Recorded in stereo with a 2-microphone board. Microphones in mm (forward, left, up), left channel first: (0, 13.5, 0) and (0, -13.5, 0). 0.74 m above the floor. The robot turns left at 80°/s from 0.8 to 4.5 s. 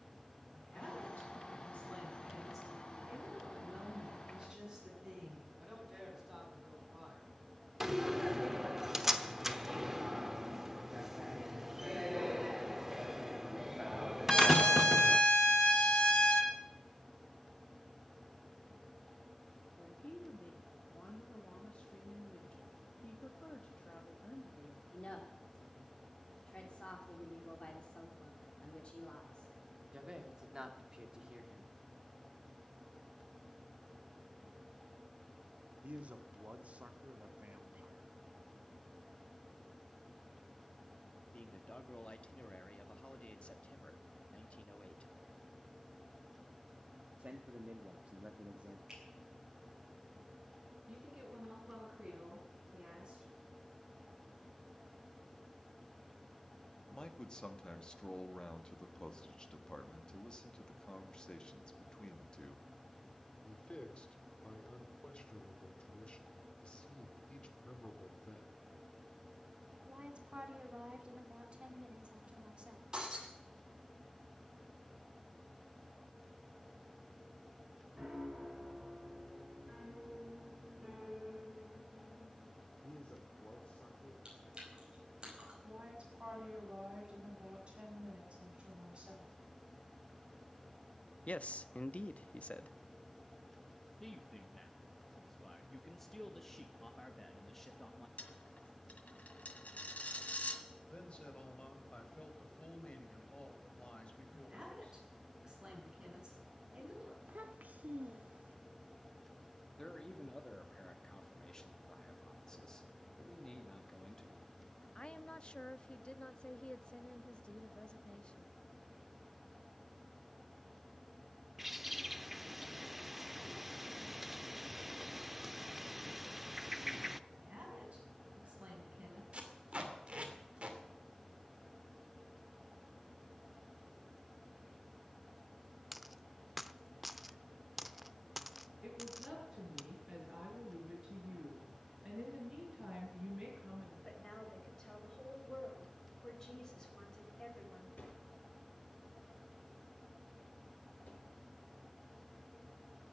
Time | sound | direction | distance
0.5 | a woman speaking | 135° left | 9 m
5.6 | a man speaking | 10° right (ahead or behind) | 5.5 m
7.8 | a door slam | 15° right (ahead or behind) | 1.1 m
14.3 | a trumpet | 40° left (ahead or behind) | 3.5 m
19.8 | a woman speaking | 45° left (ahead or behind) | 1.6 m
24.9 | a woman speaking | 45° left (ahead or behind) | 2.5 m
29.9 | a man speaking | 25° right (ahead or behind) | 2 m
35.8 | a man speaking | 60° right (ahead or behind) | 1.4 m
41.3 | a man speaking | 45° left (ahead or behind) | 1.3 m
47.2 | a man speaking | 55° right (ahead or behind) | 1.3 m
48.9 | a finger snap | 20° right (ahead or behind) | 7.5 m
50.9 | a woman speaking | 25° right (ahead or behind) | 9.5 m
56.9 | a man speaking | 30° left (ahead or behind) | 1.5 m
63.4 | a man speaking | 40° left (ahead or behind) | 1.9 m
69.8 | a woman speaking | 45° right (ahead or behind) | 2.5 m
72.9 | breaking glass | 25° right (ahead or behind) | 9.5 m
78.0 | a piano | 15° right (ahead or behind) | 8.5 m
82.8 | a man speaking | 45° left (ahead or behind) | 1.9 m
84.2 | chewing | 35° right (ahead or behind) | 5 m
85.6 | a woman speaking | 40° right (ahead or behind) | 6.5 m
91.3 | a man speaking | 55° left (ahead or behind) | 0.6 m
94.0 | a man speaking | 10° left (ahead or behind) | 0.9 m
98.2 | a dropped coin | 75° left (ahead or behind) | 1.8 m
100.9 | a man speaking | 45° left (ahead or behind) | 3 m
104.3 | a woman speaking | 25° right (ahead or behind) | 8 m
107.2 | a child speaking | 90° right | 0.9 m
109.8 | a man speaking | 25° left (ahead or behind) | 1.4 m
115.0 | a woman speaking | 35° left (ahead or behind) | 0.6 m
121.6 | a bird | 5° right (ahead or behind) | 0.5 m
127.3 | a woman speaking | 55° right (ahead or behind) | 7 m
129.3 | tape being pulled | 45° right (ahead or behind) | 2.5 m
135.9 | a dropped coin | centre (ahead or behind) | 0.6 m
138.8 | a woman speaking | 20° right (ahead or behind) | 8 m
144.1 | a woman speaking | 25° left (ahead or behind) | 4 m
148.0 | a thud | 80° left | 5.5 m